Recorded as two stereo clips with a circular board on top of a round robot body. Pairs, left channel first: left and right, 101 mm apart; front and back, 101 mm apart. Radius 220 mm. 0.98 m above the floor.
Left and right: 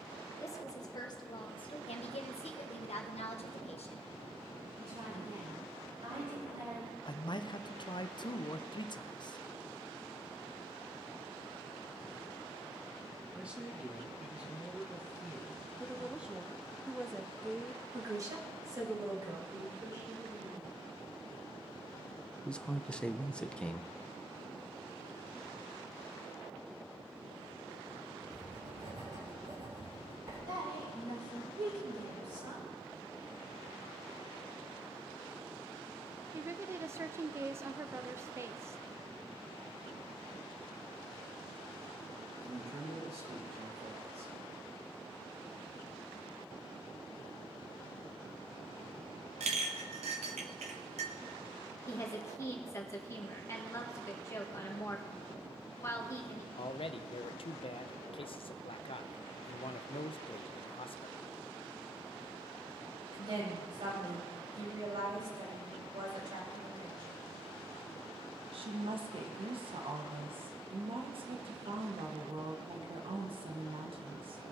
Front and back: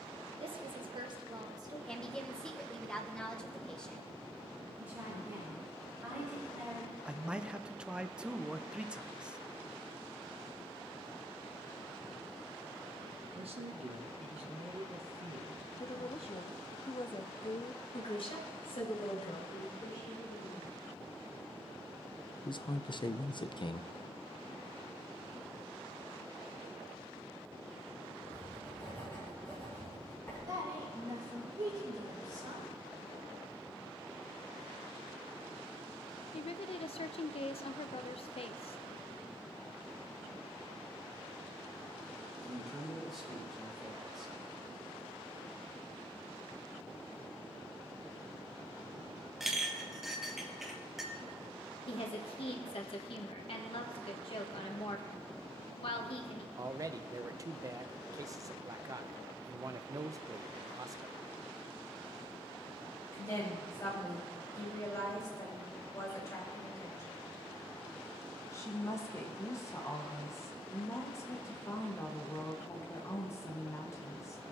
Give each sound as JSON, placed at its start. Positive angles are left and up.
{"t": 0.4, "sound": "a woman speaking", "azimuth_deg": 155, "distance_m": 1.1}
{"t": 1.9, "sound": "a woman speaking", "azimuth_deg": 80, "distance_m": 1.4}
{"t": 4.8, "sound": "a woman speaking", "azimuth_deg": -110, "distance_m": 3.5}
{"t": 7.0, "sound": "a man speaking", "azimuth_deg": 100, "distance_m": 0.8}
{"t": 13.3, "sound": "a man speaking", "azimuth_deg": -170, "distance_m": 1.5}
{"t": 15.8, "sound": "a woman speaking", "azimuth_deg": 0, "distance_m": 0.7}
{"t": 17.9, "sound": "a woman speaking", "azimuth_deg": -35, "distance_m": 1.9}
{"t": 19.5, "sound": "a woman speaking", "azimuth_deg": -40, "distance_m": 3.5}
{"t": 22.4, "sound": "a man speaking", "azimuth_deg": 15, "distance_m": 0.8}
{"t": 28.2, "sound": "writing", "azimuth_deg": -70, "distance_m": 5.5}
{"t": 30.5, "sound": "a woman speaking", "azimuth_deg": -130, "distance_m": 4.0}
{"t": 36.3, "sound": "a woman speaking", "azimuth_deg": -25, "distance_m": 0.5}
{"t": 42.4, "sound": "a man speaking", "azimuth_deg": -90, "distance_m": 5.0}
{"t": 49.4, "sound": "a clink", "azimuth_deg": -95, "distance_m": 0.6}
{"t": 51.9, "sound": "a woman speaking", "azimuth_deg": 30, "distance_m": 1.7}
{"t": 56.6, "sound": "a man speaking", "azimuth_deg": 120, "distance_m": 0.6}
{"t": 63.1, "sound": "a woman speaking", "azimuth_deg": -60, "distance_m": 5.0}
{"t": 68.5, "sound": "a woman speaking", "azimuth_deg": -60, "distance_m": 1.4}